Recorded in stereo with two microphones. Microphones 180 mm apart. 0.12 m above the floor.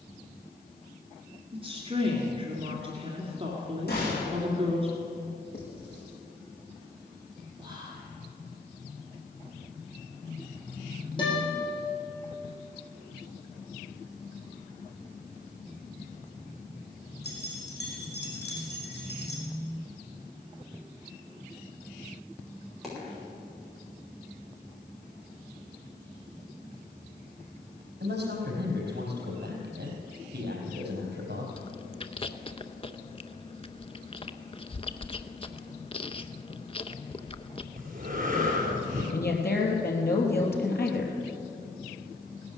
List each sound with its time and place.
1.5 s a woman speaking: 30° right (ahead or behind), 2.0 m
3.9 s a gunshot: 60° left (ahead or behind), 7 m
5.5 s writing: 60° left (ahead or behind), 6.5 m
7.6 s whispering: 25° right (ahead or behind), 6 m
11.2 s a guitar: 25° left (ahead or behind), 6 m
17.2 s keys jangling: 65° left (ahead or behind), 4 m
22.8 s a dropped coin: centre (ahead or behind), 7.5 m
28.0 s a man speaking: 65° right (ahead or behind), 4.5 m
31.6 s chewing: 30° left (ahead or behind), 0.6 m
37.8 s breathing: 45° right (ahead or behind), 2.5 m
39.1 s a woman speaking: 60° left (ahead or behind), 3 m